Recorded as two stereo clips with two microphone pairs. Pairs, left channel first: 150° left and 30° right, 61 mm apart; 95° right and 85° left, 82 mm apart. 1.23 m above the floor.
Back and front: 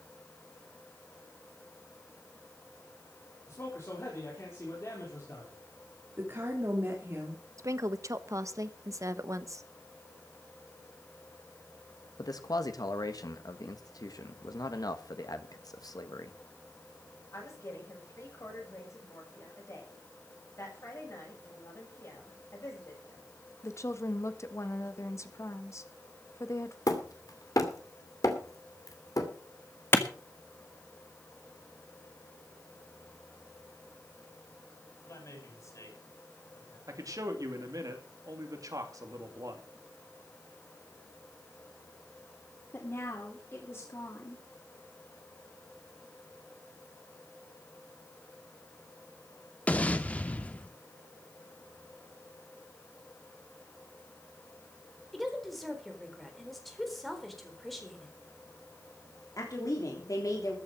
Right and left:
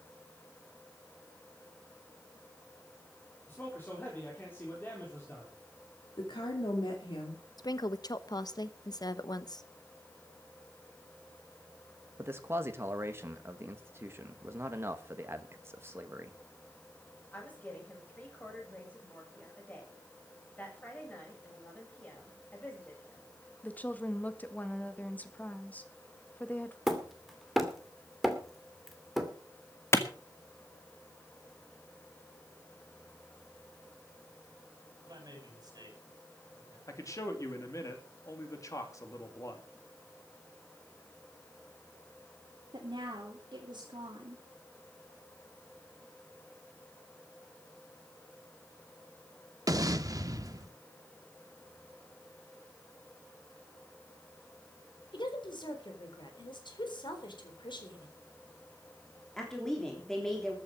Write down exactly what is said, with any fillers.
The smoke is so heavy I can't see what damage was done. The Cardinal met him. Sprinkle with chopped parsley and serve at once. But this quasi-toleration of the institution was not enough for the advocates of slavery. I was giving him three-quartered rings of morphia a day. That Friday night at eleven p m, I visited him. The children looked at one another in surprise, for they had... I made a mistake. I could show it you in a minute, only the chalk's a little blunt. But now it was gone. He doesn't deserve your regret and is too selfish to appreciate it. After leaving, they made their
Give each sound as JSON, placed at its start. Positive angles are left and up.
{"t": 3.5, "sound": "a man speaking", "azimuth_deg": -165, "distance_m": 4.0}
{"t": 6.2, "sound": "a woman speaking", "azimuth_deg": -80, "distance_m": 3.0}
{"t": 7.6, "sound": "a woman speaking", "azimuth_deg": -60, "distance_m": 1.1}
{"t": 12.2, "sound": "a man speaking", "azimuth_deg": 140, "distance_m": 1.2}
{"t": 17.3, "sound": "a woman speaking", "azimuth_deg": -170, "distance_m": 6.5}
{"t": 23.6, "sound": "a woman speaking", "azimuth_deg": -170, "distance_m": 1.5}
{"t": 26.9, "sound": "hammering", "azimuth_deg": 170, "distance_m": 2.5}
{"t": 29.9, "sound": "a clap", "azimuth_deg": -155, "distance_m": 1.6}
{"t": 35.1, "sound": "a man speaking", "azimuth_deg": 120, "distance_m": 7.0}
{"t": 36.9, "sound": "a man speaking", "azimuth_deg": -50, "distance_m": 3.0}
{"t": 42.7, "sound": "a woman speaking", "azimuth_deg": 105, "distance_m": 3.0}
{"t": 49.7, "sound": "an explosion", "azimuth_deg": 90, "distance_m": 1.0}
{"t": 55.1, "sound": "a woman speaking", "azimuth_deg": -120, "distance_m": 4.0}
{"t": 59.4, "sound": "a woman speaking", "azimuth_deg": 175, "distance_m": 3.5}